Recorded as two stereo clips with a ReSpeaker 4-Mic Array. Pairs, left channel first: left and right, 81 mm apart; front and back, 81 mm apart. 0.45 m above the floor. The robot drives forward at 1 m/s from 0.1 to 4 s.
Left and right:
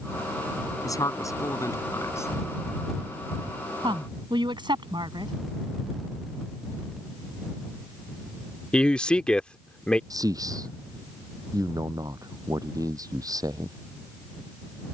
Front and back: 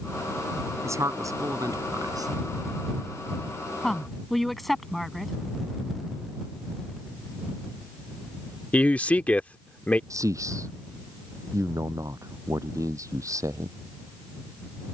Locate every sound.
0.8 s a man speaking: 130° left; by 2.3 s 145° left
3.8 s a woman speaking: 85° right; by 5.3 s 90° right
8.7 s a man speaking: 35° left
10.1 s a man speaking: 130° right